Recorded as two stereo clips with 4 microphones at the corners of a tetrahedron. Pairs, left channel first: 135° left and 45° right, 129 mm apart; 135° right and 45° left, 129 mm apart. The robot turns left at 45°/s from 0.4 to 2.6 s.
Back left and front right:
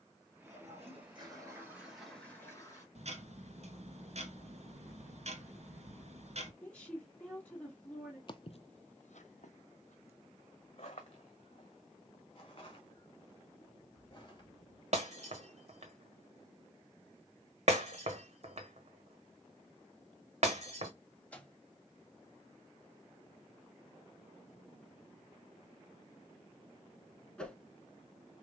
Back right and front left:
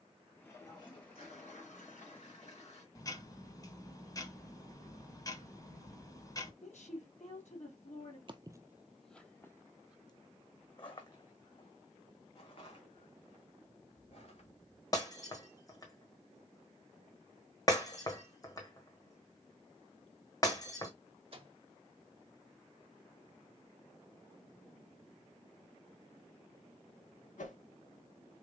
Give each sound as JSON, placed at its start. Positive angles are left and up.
{"t": 0.4, "sound": "a toilet flushing", "azimuth_deg": -65, "distance_m": 2.5}
{"t": 3.0, "sound": "ticking", "azimuth_deg": -75, "distance_m": 1.4}
{"t": 6.6, "sound": "a woman speaking", "azimuth_deg": -145, "distance_m": 2.5}
{"t": 8.3, "sound": "footsteps", "azimuth_deg": 90, "distance_m": 0.6}
{"t": 14.9, "sound": "breaking glass", "azimuth_deg": -75, "distance_m": 1.3}
{"t": 21.3, "sound": "a microwave", "azimuth_deg": 60, "distance_m": 0.9}
{"t": 27.4, "sound": "a whoosh", "azimuth_deg": -145, "distance_m": 0.9}